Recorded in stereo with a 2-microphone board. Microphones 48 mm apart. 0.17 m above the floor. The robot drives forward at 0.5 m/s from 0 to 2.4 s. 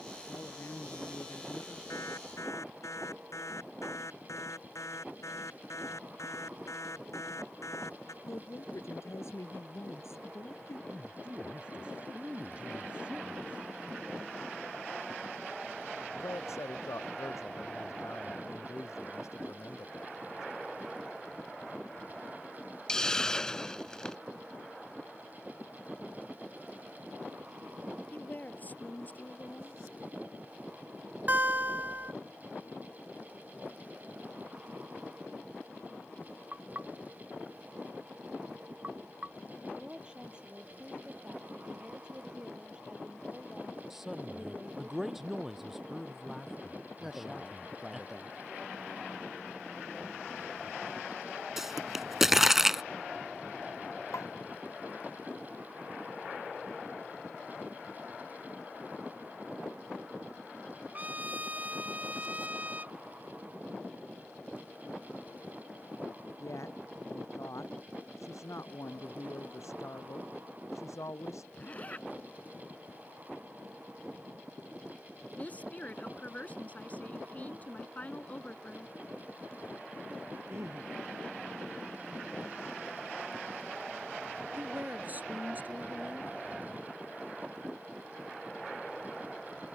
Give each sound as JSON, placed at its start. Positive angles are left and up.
{"t": 0.3, "sound": "a woman speaking", "side_deg": 55}
{"t": 1.9, "sound": "an alarm", "side_deg": 85}
{"t": 8.2, "sound": "a woman speaking", "side_deg": 65}
{"t": 10.9, "sound": "a man speaking", "side_deg": -25}
{"t": 16.2, "sound": "a man speaking", "side_deg": 70}
{"t": 22.9, "sound": "a hiss", "side_deg": 10}
{"t": 28.1, "sound": "a woman speaking", "side_deg": 35}
{"t": 31.3, "sound": "a guitar", "side_deg": -40}
{"t": 36.5, "sound": "knocking", "side_deg": -35}
{"t": 39.7, "sound": "a woman speaking", "side_deg": -15}
{"t": 43.9, "sound": "a man speaking", "side_deg": -10}
{"t": 47.0, "sound": "a man speaking", "side_deg": -10}
{"t": 51.6, "sound": "a pop", "side_deg": -10}
{"t": 54.1, "sound": "a pop", "side_deg": 85}
{"t": 60.9, "sound": "a trumpet", "side_deg": -35}
{"t": 66.4, "sound": "a woman speaking", "side_deg": 75}
{"t": 71.5, "sound": "a zipper", "side_deg": 30}
{"t": 75.4, "sound": "a woman speaking", "side_deg": 30}
{"t": 80.3, "sound": "a cough", "side_deg": -65}
{"t": 84.5, "sound": "a woman speaking", "side_deg": -40}